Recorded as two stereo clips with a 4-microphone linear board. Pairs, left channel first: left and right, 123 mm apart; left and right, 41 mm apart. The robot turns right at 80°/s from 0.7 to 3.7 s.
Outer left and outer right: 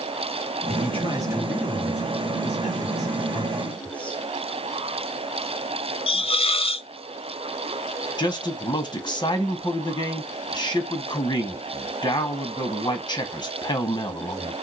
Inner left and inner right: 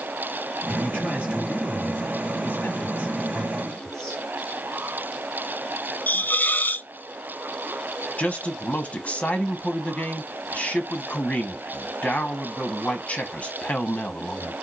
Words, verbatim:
and he tries to realize his methods are pointless. Just at the most exciting point of the game, the ship would careen, and down would go the white checkers pell-mell along the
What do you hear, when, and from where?
0.7 s a man speaking: 65° right (ahead or behind), 3 m; by 4.2 s 10° left (ahead or behind), 3 m
6.1 s a hiss: 50° left (ahead or behind), 0.5 m
8.2 s a man speaking: 35° left (ahead or behind), 1.1 m